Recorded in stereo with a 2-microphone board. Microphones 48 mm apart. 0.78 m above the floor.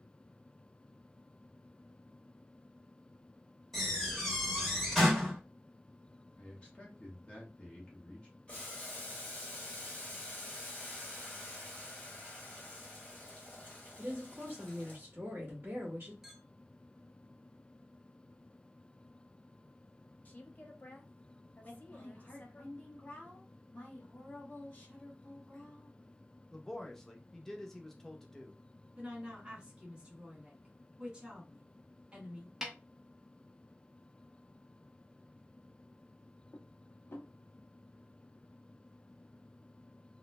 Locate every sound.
3.7 s a door slam: 5° left (ahead or behind), 1.0 m
6.4 s a man speaking: 25° left (ahead or behind), 1.0 m
8.5 s boiling: 30° left (ahead or behind), 1.4 m
14.0 s a woman speaking: 40° right (ahead or behind), 0.8 m
16.2 s a clink: 10° right (ahead or behind), 0.7 m
20.2 s a woman speaking: 40° left (ahead or behind), 0.6 m
21.6 s a woman speaking: 40° left (ahead or behind), 1.4 m
26.5 s a man speaking: 10° left (ahead or behind), 0.5 m
29.0 s a woman speaking: 20° right (ahead or behind), 1.5 m
32.6 s a snare drum: 10° right (ahead or behind), 0.7 m
36.5 s dishes clattering: 60° left (ahead or behind), 0.6 m